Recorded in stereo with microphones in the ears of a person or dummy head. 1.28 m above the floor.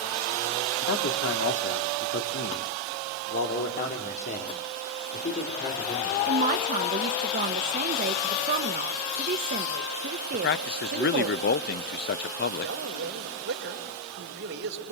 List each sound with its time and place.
0.8 s a man speaking: 75° left (ahead or behind), 3 m; by 6.2 s 35° left (ahead or behind), 4 m
6.3 s a man speaking: 45° right (ahead or behind), 1.0 m
10.3 s a man speaking: 55° left (ahead or behind), 0.8 m
12.6 s a man speaking: 65° right (ahead or behind), 4.5 m